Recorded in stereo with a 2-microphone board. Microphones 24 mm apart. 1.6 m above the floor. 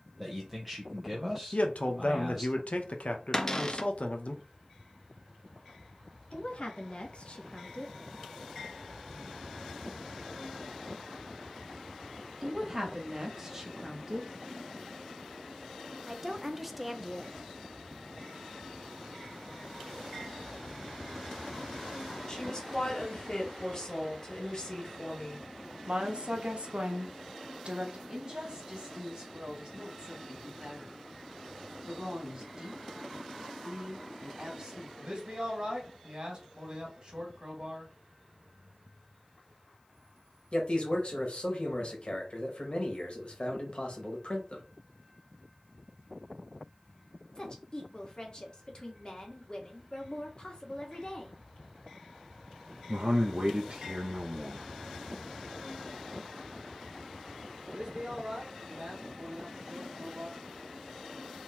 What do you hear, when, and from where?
0.2 s a man speaking: 10° right (ahead or behind), 0.8 m
1.5 s a man speaking: 75° left (ahead or behind), 0.8 m
3.3 s a cupboard door: 25° left (ahead or behind), 0.5 m
6.3 s a woman speaking: 50° left (ahead or behind), 1.2 m
12.4 s a woman speaking: 15° right (ahead or behind), 1.3 m
16.1 s a woman speaking: 5° right (ahead or behind), 0.7 m
22.3 s a woman speaking: 30° left (ahead or behind), 1.9 m
25.9 s a woman speaking: 55° right (ahead or behind), 1.1 m
28.1 s a woman speaking: 30° right (ahead or behind), 2 m
35.0 s a man speaking: 35° right (ahead or behind), 2.0 m
40.5 s a man speaking: 55° left (ahead or behind), 1.7 m
47.4 s a woman speaking: 40° left (ahead or behind), 1.6 m
52.9 s a man speaking: 40° right (ahead or behind), 0.8 m
57.7 s a man speaking: 45° right (ahead or behind), 1.4 m